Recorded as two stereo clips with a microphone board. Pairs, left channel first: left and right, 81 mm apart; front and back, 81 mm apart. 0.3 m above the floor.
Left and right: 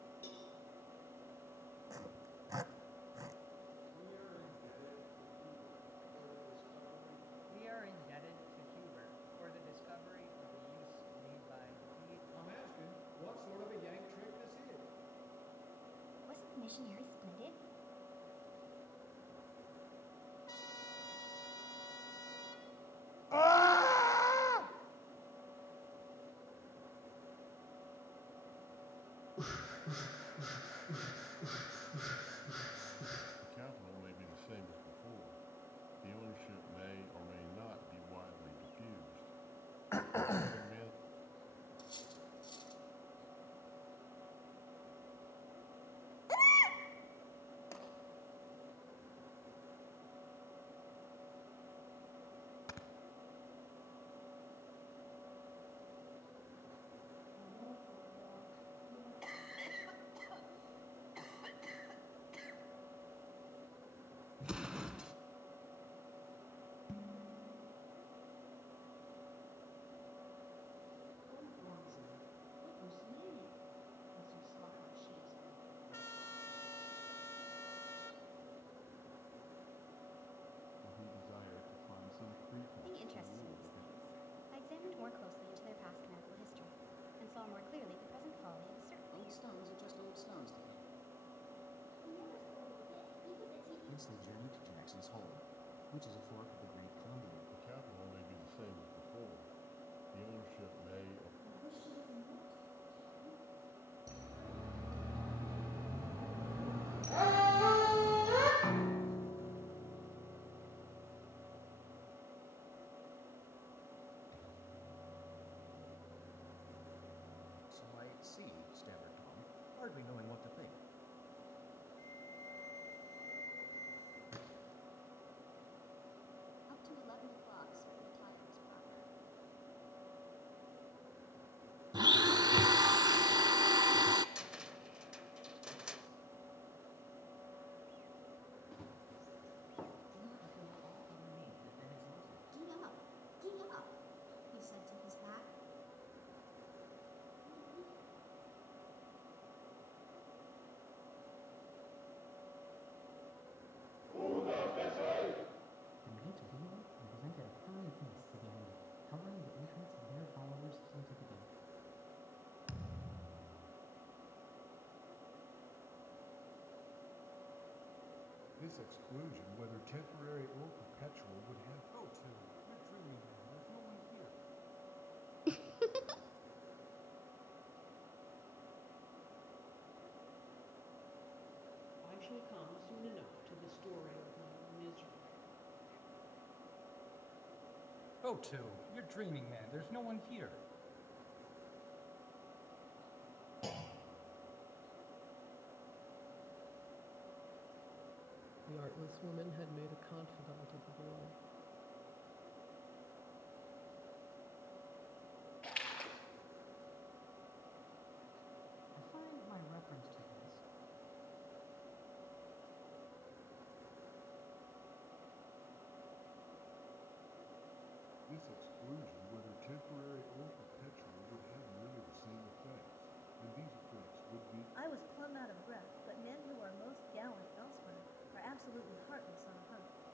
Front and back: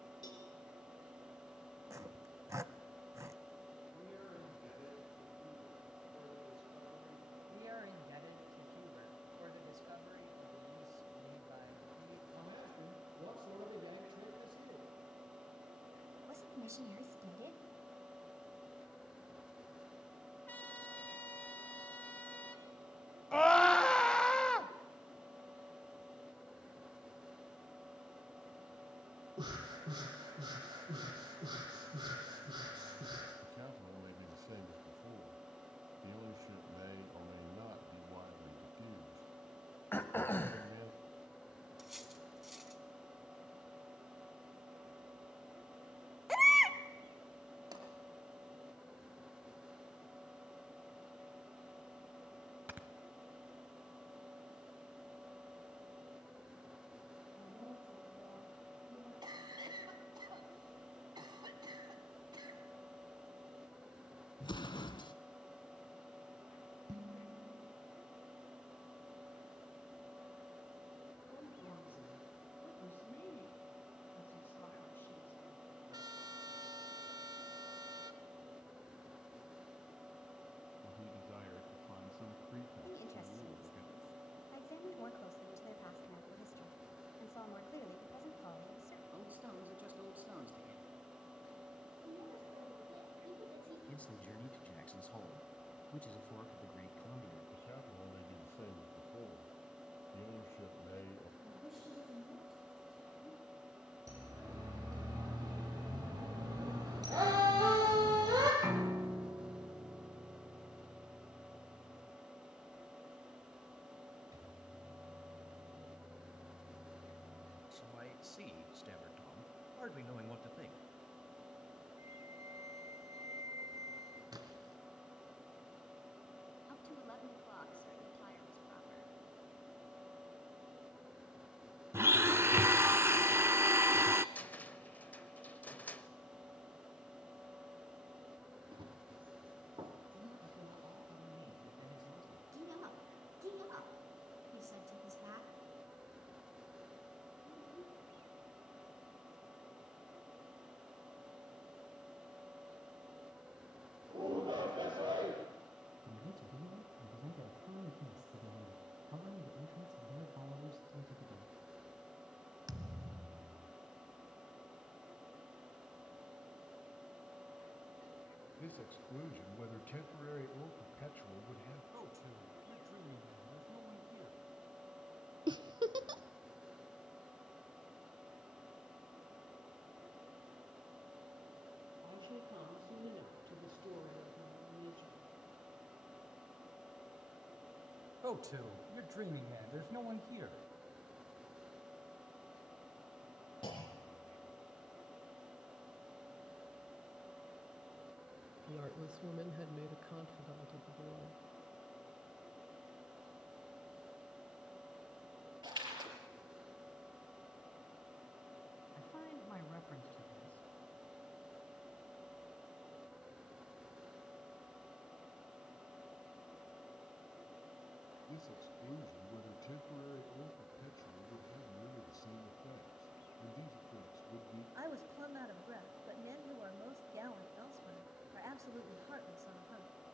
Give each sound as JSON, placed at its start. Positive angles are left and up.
{"t": 0.2, "sound": "a cowbell", "azimuth_deg": 30, "distance_m": 3.5}
{"t": 1.9, "sound": "sawing", "azimuth_deg": -130, "distance_m": 0.7}
{"t": 3.9, "sound": "a man speaking", "azimuth_deg": -100, "distance_m": 8.5}
{"t": 7.5, "sound": "a man speaking", "azimuth_deg": -160, "distance_m": 2.0}
{"t": 12.3, "sound": "a man speaking", "azimuth_deg": 170, "distance_m": 6.5}
{"t": 16.3, "sound": "a woman speaking", "azimuth_deg": -150, "distance_m": 1.7}
{"t": 20.5, "sound": "a trumpet", "azimuth_deg": 60, "distance_m": 2.5}
{"t": 23.3, "sound": "a scream", "azimuth_deg": 75, "distance_m": 1.4}
{"t": 29.4, "sound": "breathing", "azimuth_deg": 175, "distance_m": 8.5}
{"t": 33.4, "sound": "a man speaking", "azimuth_deg": -160, "distance_m": 1.4}
{"t": 39.9, "sound": "throat clearing", "azimuth_deg": 50, "distance_m": 1.6}
{"t": 41.8, "sound": "cutlery clinking", "azimuth_deg": 95, "distance_m": 1.7}
{"t": 46.3, "sound": "a baby crying", "azimuth_deg": 95, "distance_m": 1.1}
{"t": 47.7, "sound": "a pop", "azimuth_deg": 150, "distance_m": 5.0}
{"t": 52.7, "sound": "snoring", "azimuth_deg": 120, "distance_m": 1.3}
{"t": 57.4, "sound": "a woman speaking", "azimuth_deg": -115, "distance_m": 9.5}
{"t": 59.2, "sound": "a cough", "azimuth_deg": -170, "distance_m": 3.0}
{"t": 64.4, "sound": "an explosion", "azimuth_deg": -10, "distance_m": 1.0}
{"t": 66.9, "sound": "dishes clattering", "azimuth_deg": -175, "distance_m": 1.2}
{"t": 71.2, "sound": "a woman speaking", "azimuth_deg": -65, "distance_m": 5.5}
{"t": 75.9, "sound": "a trumpet", "azimuth_deg": 145, "distance_m": 1.4}
{"t": 80.8, "sound": "a man speaking", "azimuth_deg": 110, "distance_m": 1.7}
{"t": 82.8, "sound": "a woman speaking", "azimuth_deg": -10, "distance_m": 1.9}
{"t": 89.1, "sound": "a man speaking", "azimuth_deg": 110, "distance_m": 3.0}
{"t": 92.0, "sound": "a woman speaking", "azimuth_deg": -160, "distance_m": 9.0}
{"t": 93.9, "sound": "a man speaking", "azimuth_deg": 70, "distance_m": 1.9}
{"t": 97.5, "sound": "a man speaking", "azimuth_deg": -20, "distance_m": 1.5}
{"t": 101.4, "sound": "a woman speaking", "azimuth_deg": -95, "distance_m": 7.0}
{"t": 104.1, "sound": "a siren", "azimuth_deg": -135, "distance_m": 9.0}
{"t": 108.6, "sound": "a piano", "azimuth_deg": 130, "distance_m": 3.0}
{"t": 114.3, "sound": "a microwave", "azimuth_deg": 135, "distance_m": 4.5}
{"t": 117.7, "sound": "a man speaking", "azimuth_deg": 95, "distance_m": 1.8}
{"t": 122.0, "sound": "a flute", "azimuth_deg": 135, "distance_m": 2.5}
{"t": 124.3, "sound": "a splash", "azimuth_deg": -145, "distance_m": 2.0}
{"t": 126.7, "sound": "a woman speaking", "azimuth_deg": 70, "distance_m": 3.0}
{"t": 131.9, "sound": "a blender", "azimuth_deg": -120, "distance_m": 0.8}
{"t": 134.3, "sound": "a cupboard door", "azimuth_deg": -25, "distance_m": 0.9}
{"t": 138.7, "sound": "running footsteps", "azimuth_deg": 175, "distance_m": 3.5}
{"t": 140.1, "sound": "a man speaking", "azimuth_deg": -150, "distance_m": 7.0}
{"t": 142.5, "sound": "a woman speaking", "azimuth_deg": -135, "distance_m": 4.0}
{"t": 147.4, "sound": "a child speaking", "azimuth_deg": -80, "distance_m": 8.0}
{"t": 154.1, "sound": "a shout", "azimuth_deg": -165, "distance_m": 7.5}
{"t": 156.0, "sound": "a man speaking", "azimuth_deg": -170, "distance_m": 2.5}
{"t": 162.7, "sound": "a thud", "azimuth_deg": -155, "distance_m": 0.9}
{"t": 168.6, "sound": "a man speaking", "azimuth_deg": -55, "distance_m": 1.9}
{"t": 171.9, "sound": "a man speaking", "azimuth_deg": 135, "distance_m": 2.5}
{"t": 175.5, "sound": "a giggle", "azimuth_deg": -165, "distance_m": 0.6}
{"t": 182.0, "sound": "a woman speaking", "azimuth_deg": 180, "distance_m": 7.0}
{"t": 188.2, "sound": "a man speaking", "azimuth_deg": 175, "distance_m": 1.6}
{"t": 193.6, "sound": "a clunk", "azimuth_deg": 0, "distance_m": 5.5}
{"t": 198.7, "sound": "a woman speaking", "azimuth_deg": -125, "distance_m": 0.9}
{"t": 205.6, "sound": "a splash", "azimuth_deg": 165, "distance_m": 4.5}
{"t": 208.9, "sound": "a man speaking", "azimuth_deg": 70, "distance_m": 2.0}
{"t": 218.3, "sound": "a man speaking", "azimuth_deg": -35, "distance_m": 2.5}
{"t": 224.8, "sound": "a woman speaking", "azimuth_deg": 140, "distance_m": 1.4}